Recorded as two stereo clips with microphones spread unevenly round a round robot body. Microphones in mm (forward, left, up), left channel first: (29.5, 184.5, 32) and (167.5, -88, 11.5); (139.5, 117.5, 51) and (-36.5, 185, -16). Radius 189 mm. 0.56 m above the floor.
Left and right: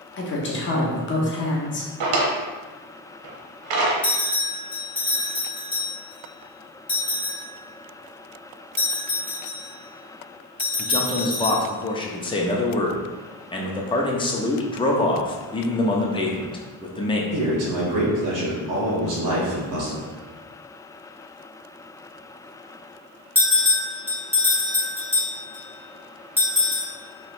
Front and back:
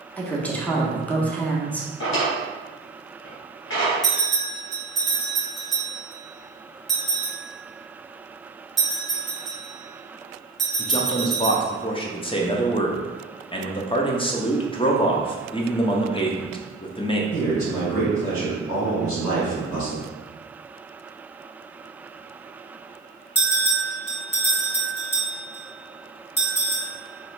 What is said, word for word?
I gripped it hard with both hands. He jumped on his box before she could say another word, and with a parting salute, drove off, leaving them on the pavement, with the maid. Here, to my great pleasure, almost life and bustle.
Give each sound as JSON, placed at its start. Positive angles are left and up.
{"t": 0.2, "sound": "a woman speaking", "azimuth_deg": 85, "distance_m": 1.0}
{"t": 2.0, "sound": "a drawer", "azimuth_deg": -50, "distance_m": 0.9}
{"t": 4.0, "sound": "a bell", "azimuth_deg": -155, "distance_m": 1.0}
{"t": 10.8, "sound": "a man speaking", "azimuth_deg": 55, "distance_m": 0.6}
{"t": 17.3, "sound": "a man speaking", "azimuth_deg": -90, "distance_m": 1.9}
{"t": 23.4, "sound": "a bell", "azimuth_deg": 20, "distance_m": 1.7}